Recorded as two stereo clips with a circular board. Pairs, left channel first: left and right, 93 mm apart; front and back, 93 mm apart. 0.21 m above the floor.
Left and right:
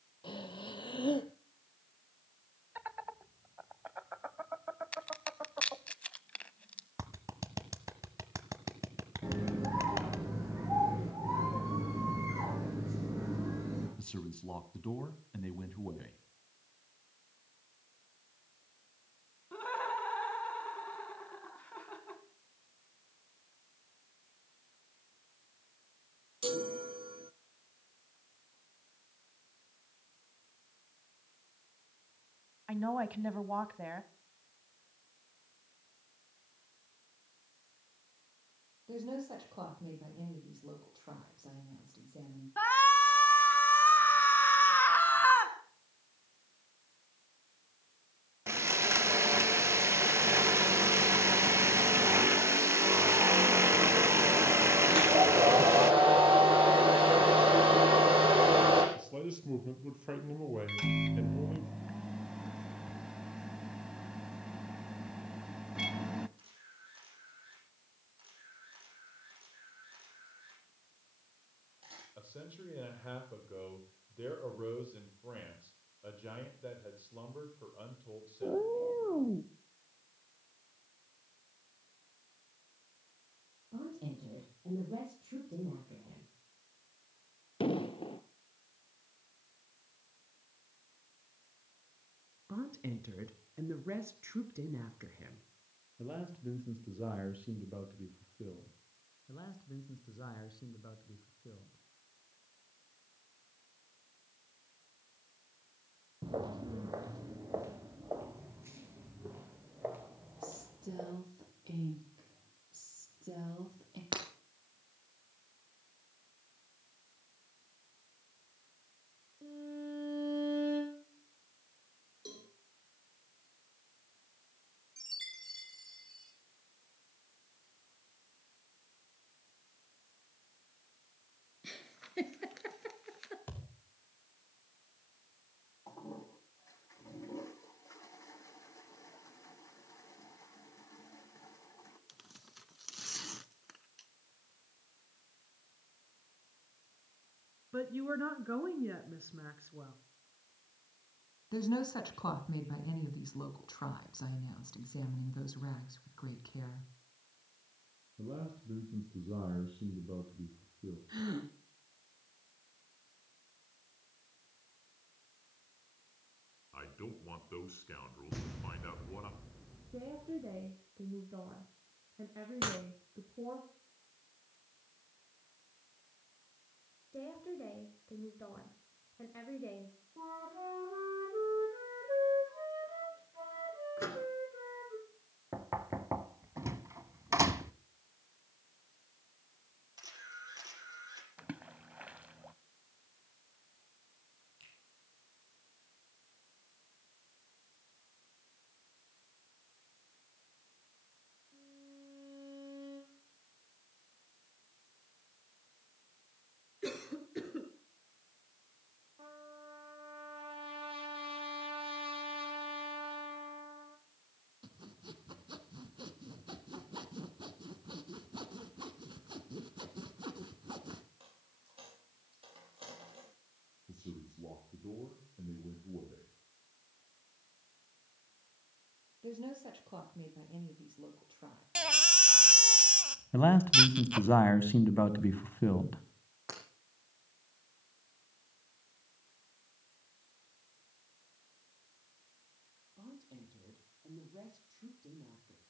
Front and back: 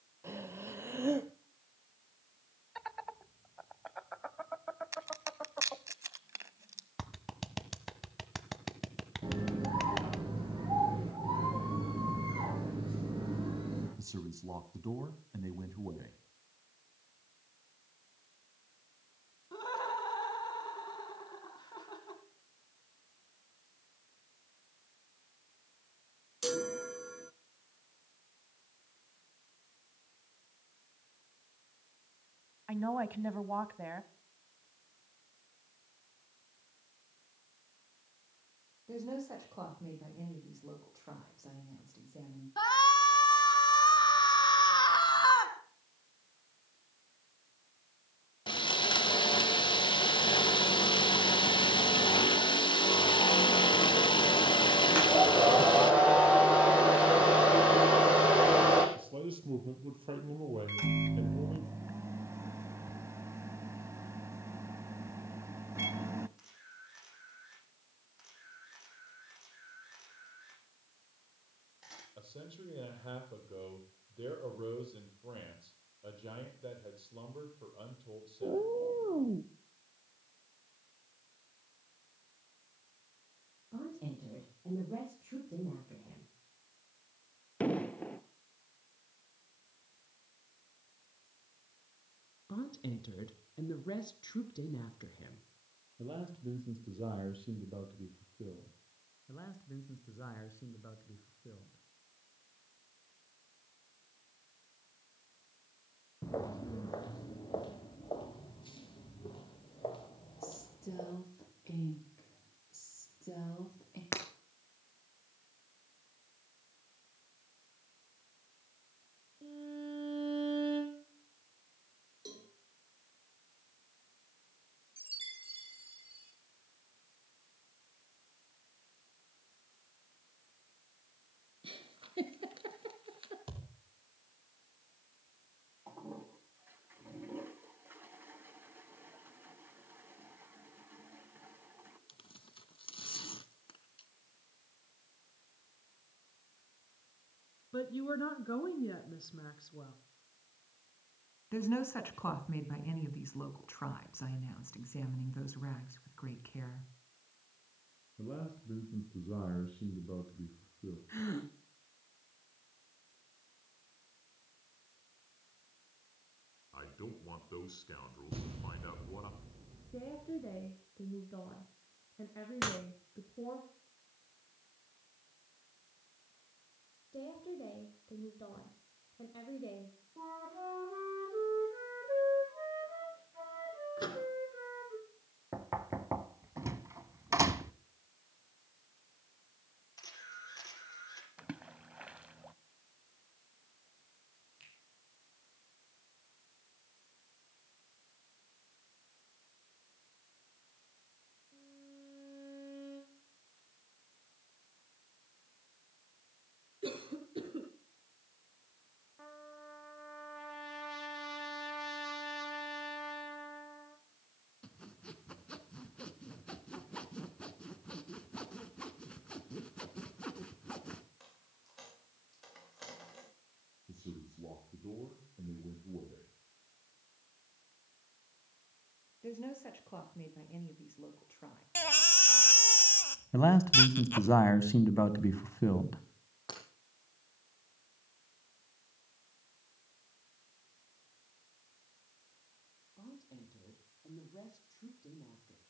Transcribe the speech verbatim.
The servants locked the door, and they went away. I know I can never walk there. There's no such cloth made by any of these local tribes, I announced, examining. Ah! The slightest movement would frighten them away, and only A century and a half ago, there arose in France a giant that had slumbered for untold centuries. Aunt entered, and the rest trooped in after him. Aunt entered, and the rest trooped in after him. At last Vincent's desire seemed about to be fulfilled. At last Vincent's desire seemed about to be fulfilled. Stealth ink. Stealth ink. But you are not going yet, Miss Maxwell. There's no such cloth made by any of these local tribes, I announced, examining those rags with great care. At last Vincent's desire seemed about to be fulfilled. I don't want those scoundrels to find out what I... Day after day, they moved on, and every day, the poor... Day after day, they moved on, and every day... The servants locked the door, and they went away. There's no such cloth made by any of these local tribes. At last Vincent's desire seemed about to be fulfilled. Aunt entered, and the rest trooped in after her.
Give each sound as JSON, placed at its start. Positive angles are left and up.
{"t": 0.2, "sound": "breathing", "azimuth_deg": 120, "distance_m": 1.0}
{"t": 2.8, "sound": "laughter", "azimuth_deg": -85, "distance_m": 0.9}
{"t": 4.9, "sound": "a crack", "azimuth_deg": 155, "distance_m": 0.6}
{"t": 7.0, "sound": "a clap", "azimuth_deg": -90, "distance_m": 1.2}
{"t": 9.2, "sound": "a scream", "azimuth_deg": -150, "distance_m": 3.5}
{"t": 14.0, "sound": "a man speaking", "azimuth_deg": 160, "distance_m": 1.3}
{"t": 19.5, "sound": "laughter", "azimuth_deg": 20, "distance_m": 1.8}
{"t": 26.4, "sound": "a chime", "azimuth_deg": -90, "distance_m": 0.6}
{"t": 32.7, "sound": "a woman speaking", "azimuth_deg": -145, "distance_m": 1.5}
{"t": 38.9, "sound": "a woman speaking", "azimuth_deg": -125, "distance_m": 8.0}
{"t": 42.6, "sound": "a shout", "azimuth_deg": 25, "distance_m": 2.5}
{"t": 48.5, "sound": "sawing", "azimuth_deg": -30, "distance_m": 1.1}
{"t": 54.9, "sound": "a hair dryer", "azimuth_deg": -105, "distance_m": 10.0}
{"t": 58.9, "sound": "a man speaking", "azimuth_deg": -170, "distance_m": 4.5}
{"t": 60.7, "sound": "a microwave", "azimuth_deg": -165, "distance_m": 0.9}
{"t": 66.4, "sound": "a camera shutter", "azimuth_deg": -95, "distance_m": 7.5}
{"t": 72.2, "sound": "a man speaking", "azimuth_deg": -165, "distance_m": 6.5}
{"t": 78.4, "sound": "a cat meowing", "azimuth_deg": -170, "distance_m": 1.5}
{"t": 83.7, "sound": "a woman speaking", "azimuth_deg": -110, "distance_m": 9.5}
{"t": 87.6, "sound": "an explosion", "azimuth_deg": 75, "distance_m": 1.0}
{"t": 92.5, "sound": "a woman speaking", "azimuth_deg": -30, "distance_m": 2.5}
{"t": 96.0, "sound": "a man speaking", "azimuth_deg": -160, "distance_m": 4.5}
{"t": 99.3, "sound": "a man speaking", "azimuth_deg": 55, "distance_m": 2.0}
{"t": 106.2, "sound": "footsteps", "azimuth_deg": -55, "distance_m": 1.4}
{"t": 110.4, "sound": "a woman speaking", "azimuth_deg": -60, "distance_m": 5.5}
{"t": 114.1, "sound": "breaking glass", "azimuth_deg": -60, "distance_m": 2.0}
{"t": 119.4, "sound": "a violin", "azimuth_deg": -150, "distance_m": 6.0}
{"t": 122.2, "sound": "a cowbell", "azimuth_deg": -135, "distance_m": 5.5}
{"t": 125.0, "sound": "a chime", "azimuth_deg": 175, "distance_m": 3.5}
{"t": 131.6, "sound": "a giggle", "azimuth_deg": 180, "distance_m": 2.0}
{"t": 133.5, "sound": "a thud", "azimuth_deg": 160, "distance_m": 3.5}
{"t": 135.9, "sound": "a toilet flushing", "azimuth_deg": 125, "distance_m": 1.4}
{"t": 142.1, "sound": "tearing paper", "azimuth_deg": 0, "distance_m": 0.8}
{"t": 147.7, "sound": "a woman speaking", "azimuth_deg": -30, "distance_m": 2.5}
{"t": 151.5, "sound": "a woman speaking", "azimuth_deg": 60, "distance_m": 2.0}
{"t": 158.2, "sound": "a man speaking", "azimuth_deg": -75, "distance_m": 3.5}
{"t": 161.1, "sound": "a gasp", "azimuth_deg": -55, "distance_m": 3.0}
{"t": 166.7, "sound": "a man speaking", "azimuth_deg": 30, "distance_m": 2.5}
{"t": 168.3, "sound": "an explosion", "azimuth_deg": 180, "distance_m": 2.5}
{"t": 169.9, "sound": "a woman speaking", "azimuth_deg": -50, "distance_m": 3.0}
{"t": 172.6, "sound": "breaking glass", "azimuth_deg": -90, "distance_m": 8.5}
{"t": 177.1, "sound": "a woman speaking", "azimuth_deg": 25, "distance_m": 3.0}
{"t": 180.2, "sound": "a flute", "azimuth_deg": -125, "distance_m": 9.0}
{"t": 184.0, "sound": "a microwave", "azimuth_deg": 35, "distance_m": 2.5}
{"t": 185.5, "sound": "knocking", "azimuth_deg": -135, "distance_m": 0.9}
{"t": 190.0, "sound": "a camera shutter", "azimuth_deg": -50, "distance_m": 6.5}
{"t": 191.4, "sound": "a splash", "azimuth_deg": -130, "distance_m": 0.6}
{"t": 194.6, "sound": "a finger snap", "azimuth_deg": -100, "distance_m": 9.0}
{"t": 201.5, "sound": "a violin", "azimuth_deg": -120, "distance_m": 5.5}
{"t": 206.8, "sound": "a cough", "azimuth_deg": 180, "distance_m": 3.5}
{"t": 209.2, "sound": "a trumpet", "azimuth_deg": -90, "distance_m": 4.0}
{"t": 214.6, "sound": "sawing", "azimuth_deg": -75, "distance_m": 1.6}
{"t": 221.2, "sound": "a dropped coin", "azimuth_deg": -85, "distance_m": 7.0}
{"t": 223.9, "sound": "a man speaking", "azimuth_deg": -130, "distance_m": 5.0}
{"t": 229.2, "sound": "a woman speaking", "azimuth_deg": -65, "distance_m": 4.5}
{"t": 231.8, "sound": "a baby crying", "azimuth_deg": -30, "distance_m": 0.6}
{"t": 233.3, "sound": "a man speaking", "azimuth_deg": 40, "distance_m": 1.7}
{"t": 236.5, "sound": "breaking glass", "azimuth_deg": -35, "distance_m": 5.0}
{"t": 243.0, "sound": "a woman speaking", "azimuth_deg": -50, "distance_m": 7.5}